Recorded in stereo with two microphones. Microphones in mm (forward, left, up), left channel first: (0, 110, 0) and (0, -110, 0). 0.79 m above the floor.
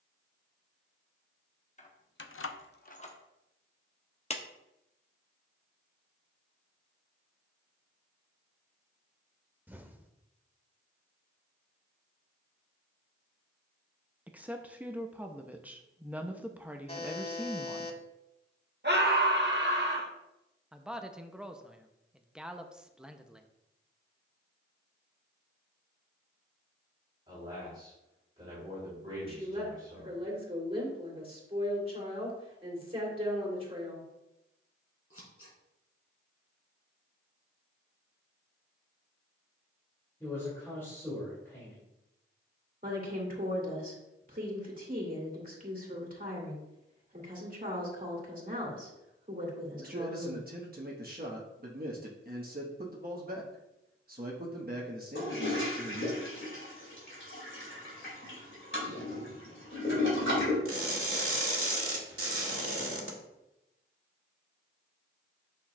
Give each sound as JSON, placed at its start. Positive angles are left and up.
{"t": 1.8, "sound": "keys jangling", "side_deg": 30, "distance_m": 1.0}
{"t": 4.3, "sound": "a clap", "side_deg": 30, "distance_m": 0.7}
{"t": 9.7, "sound": "an explosion", "side_deg": -10, "distance_m": 0.6}
{"t": 14.3, "sound": "a woman speaking", "side_deg": -5, "distance_m": 0.5}
{"t": 16.9, "sound": "a buzzer", "side_deg": 30, "distance_m": 0.9}
{"t": 18.8, "sound": "a scream", "side_deg": -50, "distance_m": 1.4}
{"t": 20.7, "sound": "a man speaking", "side_deg": -5, "distance_m": 0.5}
{"t": 27.3, "sound": "a man speaking", "side_deg": -20, "distance_m": 4.0}
{"t": 29.3, "sound": "a woman speaking", "side_deg": -25, "distance_m": 2.5}
{"t": 35.1, "sound": "scissors", "side_deg": 85, "distance_m": 3.0}
{"t": 40.2, "sound": "a man speaking", "side_deg": 10, "distance_m": 2.5}
{"t": 42.8, "sound": "a woman speaking", "side_deg": -40, "distance_m": 2.0}
{"t": 49.8, "sound": "a man speaking", "side_deg": -40, "distance_m": 1.1}
{"t": 55.1, "sound": "a toilet flushing", "side_deg": 60, "distance_m": 2.5}
{"t": 60.6, "sound": "crushing", "side_deg": -70, "distance_m": 1.7}